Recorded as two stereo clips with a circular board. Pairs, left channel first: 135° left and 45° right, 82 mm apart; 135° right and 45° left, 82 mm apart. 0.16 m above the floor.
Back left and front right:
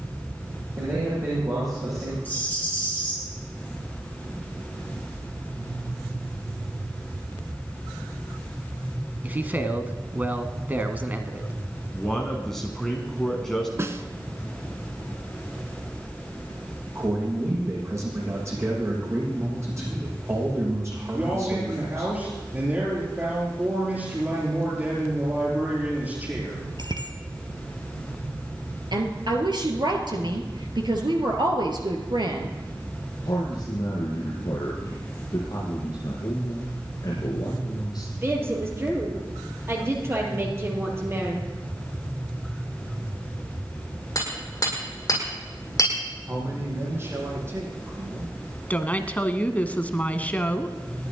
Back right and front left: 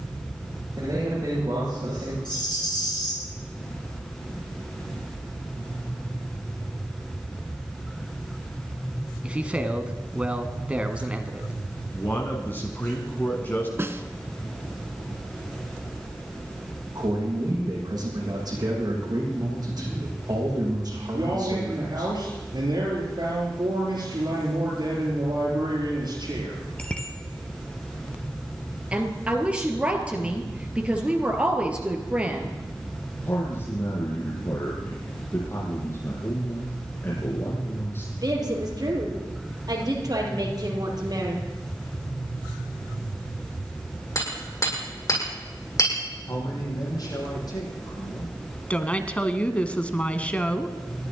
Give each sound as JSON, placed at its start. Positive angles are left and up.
{"t": 0.8, "sound": "a man speaking", "azimuth_deg": 5, "distance_m": 8.5}
{"t": 2.2, "sound": "a rattle", "azimuth_deg": -160, "distance_m": 5.5}
{"t": 9.2, "sound": "a man speaking", "azimuth_deg": -10, "distance_m": 1.2}
{"t": 11.9, "sound": "a man speaking", "azimuth_deg": -145, "distance_m": 1.8}
{"t": 13.8, "sound": "a snare drum", "azimuth_deg": 0, "distance_m": 1.0}
{"t": 16.9, "sound": "a man speaking", "azimuth_deg": 10, "distance_m": 7.5}
{"t": 21.1, "sound": "a man speaking", "azimuth_deg": 25, "distance_m": 9.5}
{"t": 26.8, "sound": "a bicycle bell", "azimuth_deg": -60, "distance_m": 2.5}
{"t": 28.9, "sound": "a woman speaking", "azimuth_deg": -30, "distance_m": 2.5}
{"t": 33.2, "sound": "a man speaking", "azimuth_deg": 170, "distance_m": 6.5}
{"t": 38.2, "sound": "a woman speaking", "azimuth_deg": 15, "distance_m": 4.0}
{"t": 44.1, "sound": "hammering", "azimuth_deg": 180, "distance_m": 7.5}
{"t": 46.3, "sound": "a man speaking", "azimuth_deg": -100, "distance_m": 6.5}
{"t": 48.7, "sound": "a woman speaking", "azimuth_deg": 175, "distance_m": 1.0}